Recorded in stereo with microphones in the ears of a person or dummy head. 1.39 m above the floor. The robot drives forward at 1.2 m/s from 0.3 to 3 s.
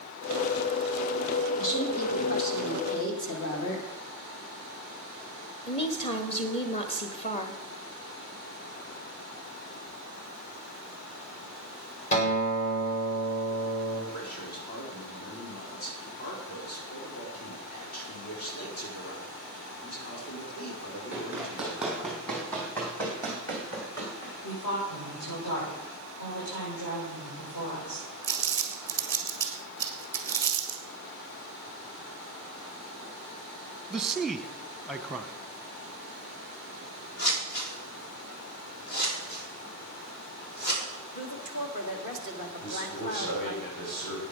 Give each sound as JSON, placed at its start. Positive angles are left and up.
{"t": 1.6, "sound": "a woman speaking", "side_deg": 65, "distance_m": 3.0}
{"t": 5.7, "sound": "a woman speaking", "side_deg": 30, "distance_m": 1.6}
{"t": 12.1, "sound": "a guitar", "side_deg": 35, "distance_m": 3.5}
{"t": 14.1, "sound": "a man speaking", "side_deg": 85, "distance_m": 4.5}
{"t": 21.1, "sound": "running footsteps", "side_deg": -10, "distance_m": 2.5}
{"t": 24.4, "sound": "a woman speaking", "side_deg": 85, "distance_m": 6.0}
{"t": 28.2, "sound": "crumpling", "side_deg": 15, "distance_m": 1.6}
{"t": 33.9, "sound": "a man speaking", "side_deg": -5, "distance_m": 0.8}
{"t": 37.2, "sound": "scissors", "side_deg": 70, "distance_m": 4.5}
{"t": 41.1, "sound": "a woman speaking", "side_deg": 40, "distance_m": 2.0}
{"t": 42.6, "sound": "a man speaking", "side_deg": 50, "distance_m": 5.0}